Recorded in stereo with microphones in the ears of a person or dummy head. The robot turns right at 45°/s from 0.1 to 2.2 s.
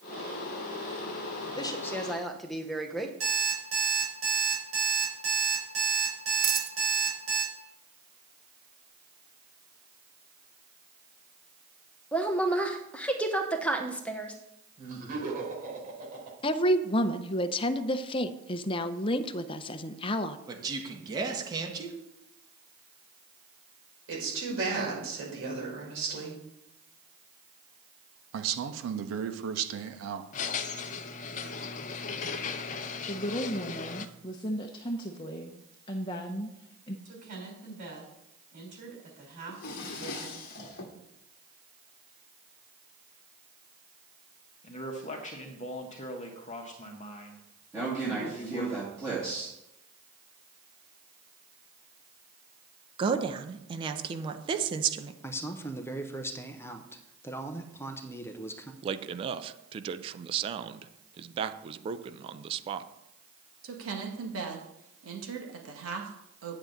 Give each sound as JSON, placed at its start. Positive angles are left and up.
{"t": 1.5, "sound": "a man speaking", "azimuth_deg": 150, "distance_m": 0.9}
{"t": 3.2, "sound": "an alarm clock", "side_deg": -85, "distance_m": 3.5}
{"t": 6.4, "sound": "a dropped coin", "side_deg": -65, "distance_m": 1.1}
{"t": 12.1, "sound": "a woman speaking", "side_deg": 5, "distance_m": 0.9}
{"t": 14.8, "sound": "laughter", "side_deg": -50, "distance_m": 4.0}
{"t": 16.4, "sound": "a woman speaking", "side_deg": 30, "distance_m": 0.6}
{"t": 20.5, "sound": "a man speaking", "side_deg": -25, "distance_m": 1.6}
{"t": 24.1, "sound": "a woman speaking", "side_deg": -80, "distance_m": 5.5}
{"t": 28.3, "sound": "a man speaking", "side_deg": -85, "distance_m": 0.9}
{"t": 30.3, "sound": "a squeak", "side_deg": 45, "distance_m": 0.6}
{"t": 33.1, "sound": "a woman speaking", "side_deg": 25, "distance_m": 0.7}
{"t": 37.0, "sound": "a woman speaking", "side_deg": -50, "distance_m": 4.0}
{"t": 39.5, "sound": "a drawer", "side_deg": 60, "distance_m": 1.1}
{"t": 44.6, "sound": "a man speaking", "side_deg": 35, "distance_m": 1.2}
{"t": 47.7, "sound": "a man speaking", "side_deg": -15, "distance_m": 2.5}
{"t": 53.0, "sound": "a woman speaking", "side_deg": -30, "distance_m": 0.8}
{"t": 55.2, "sound": "a man speaking", "side_deg": 10, "distance_m": 0.7}
{"t": 58.8, "sound": "a man speaking", "side_deg": -35, "distance_m": 0.6}
{"t": 63.6, "sound": "a woman speaking", "side_deg": -75, "distance_m": 1.6}